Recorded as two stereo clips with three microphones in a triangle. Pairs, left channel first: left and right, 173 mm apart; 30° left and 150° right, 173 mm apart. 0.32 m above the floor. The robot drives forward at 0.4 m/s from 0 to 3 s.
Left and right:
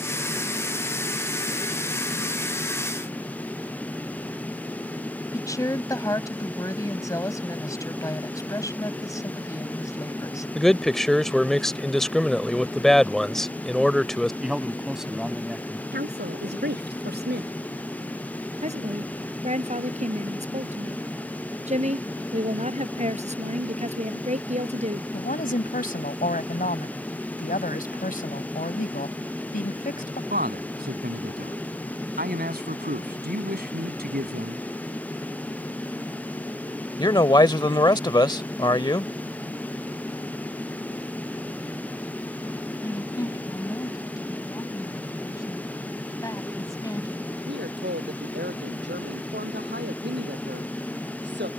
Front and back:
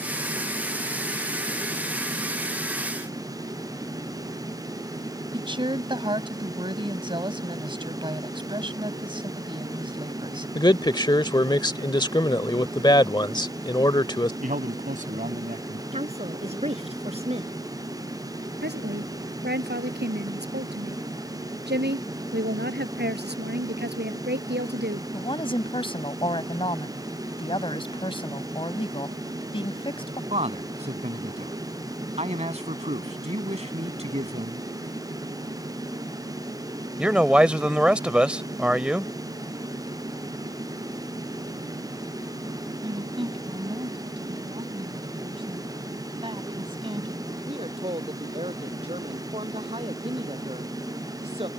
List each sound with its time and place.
5.3 s a woman speaking: 155° left
10.6 s a man speaking: 5° left
14.4 s a man speaking: 175° right
15.9 s a woman speaking: 100° right
18.6 s a woman speaking: 140° right
25.1 s a woman speaking: 80° left
30.3 s a man speaking: 105° right
37.0 s a man speaking: 130° left
42.8 s a woman speaking: 155° left
47.5 s a woman speaking: 95° right